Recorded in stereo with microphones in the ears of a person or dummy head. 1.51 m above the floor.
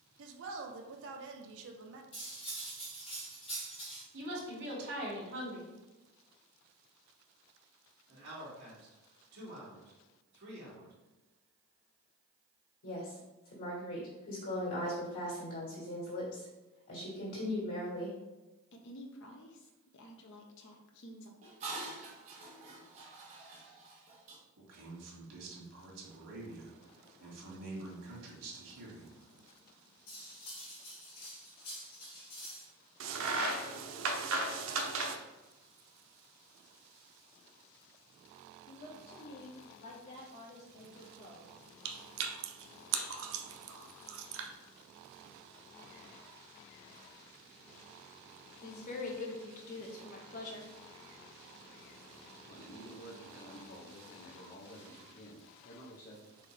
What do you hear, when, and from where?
0.2 s a woman speaking: 60° right (ahead or behind), 0.8 m
2.1 s cutlery clinking: 40° left (ahead or behind), 1.7 m
4.1 s a woman speaking: 55° right (ahead or behind), 2.5 m
8.1 s a man speaking: 50° right (ahead or behind), 2 m
12.8 s a woman speaking: 65° left (ahead or behind), 1.5 m
18.7 s a woman speaking: 65° left (ahead or behind), 0.8 m
21.4 s dishes clattering: 35° right (ahead or behind), 1.0 m
24.6 s a man speaking: 80° right, 1.8 m
30.1 s cutlery clinking: 45° left (ahead or behind), 1.5 m
33.0 s a crack: 75° right (ahead or behind), 0.7 m
38.7 s a woman speaking: 65° left (ahead or behind), 1.4 m
41.9 s chewing: 70° right (ahead or behind), 0.7 m
48.6 s a woman speaking: 50° left (ahead or behind), 1.1 m
52.5 s a man speaking: 50° left (ahead or behind), 1.0 m